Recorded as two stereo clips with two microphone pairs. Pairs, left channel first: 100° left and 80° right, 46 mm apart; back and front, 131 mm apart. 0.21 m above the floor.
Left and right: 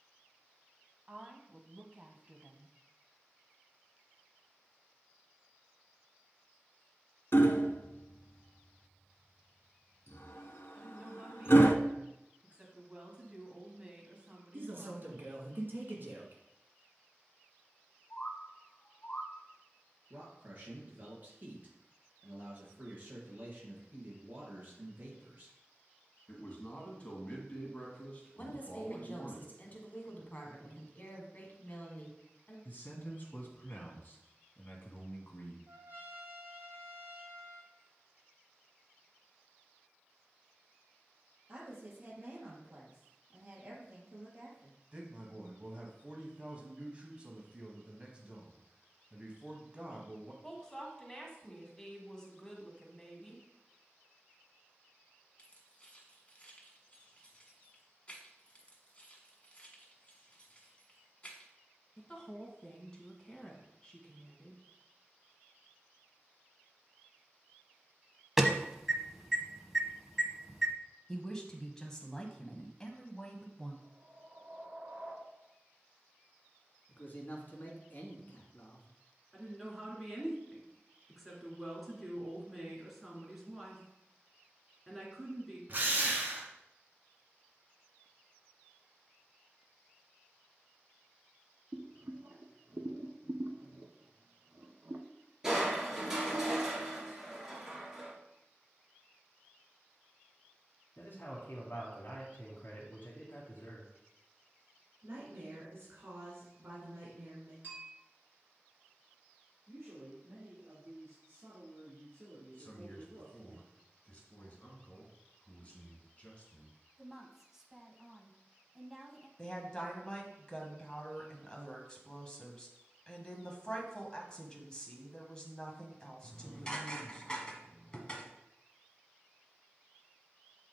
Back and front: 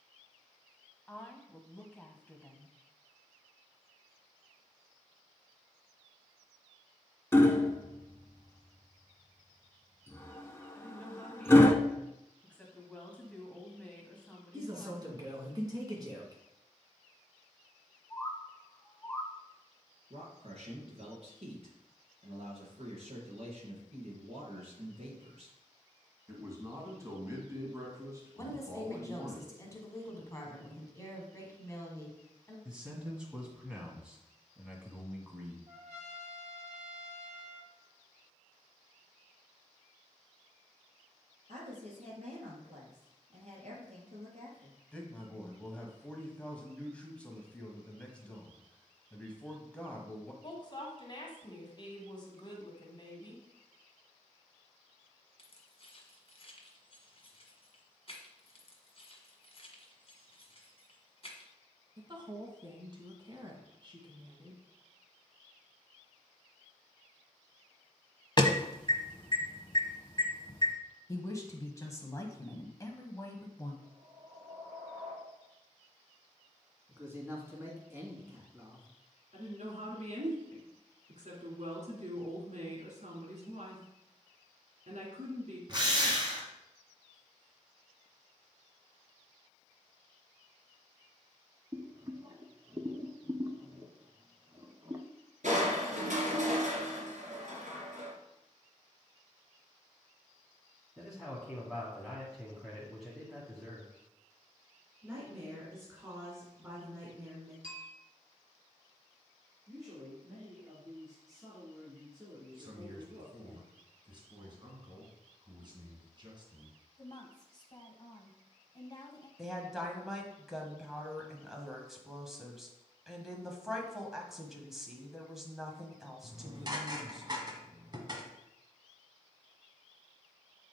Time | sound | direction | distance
1.1 | a woman speaking | 110° right | 1.1 m
7.3 | hammering | 110° left | 0.6 m
10.8 | a woman speaking | 110° right | 1.7 m
14.5 | a man speaking | 50° right | 2.5 m
18.1 | a bird | 120° left | 1.7 m
20.1 | a man speaking | 30° right | 3.5 m
26.3 | a man speaking | 55° left | 2 m
28.4 | a woman speaking | 125° left | 1.8 m
32.6 | a man speaking | 80° left | 1.6 m
35.7 | a trumpet | 30° right | 2.5 m
41.5 | a woman speaking | 25° right | 4 m
44.9 | a man speaking | 105° right | 1.4 m
50.4 | a woman speaking | 165° left | 1.9 m
55.4 | keys jangling | 155° left | 1.5 m
62.0 | a woman speaking | 35° left | 1.9 m
68.4 | an alarm | 160° right | 0.9 m
71.1 | a woman speaking | 155° left | 1.1 m
73.8 | a whoosh | 25° right | 4.5 m
76.9 | a man speaking | 65° left | 2 m
79.3 | a woman speaking | 5° left | 2.5 m
85.7 | a drill | 45° right | 2.0 m
91.7 | boiling | 55° right | 0.7 m
95.4 | crushing | 5° right | 2.5 m
101.0 | a man speaking | 90° left | 1.8 m
105.0 | a woman speaking | 65° right | 2.5 m
107.6 | a bell | 35° right | 3.5 m
109.7 | a man speaking | 60° right | 3 m
112.6 | a man speaking | 45° left | 2.5 m
117.0 | a woman speaking | 155° right | 1.2 m
119.4 | a woman speaking | 80° left | 1.4 m
126.2 | dishes clattering | 40° left | 1.2 m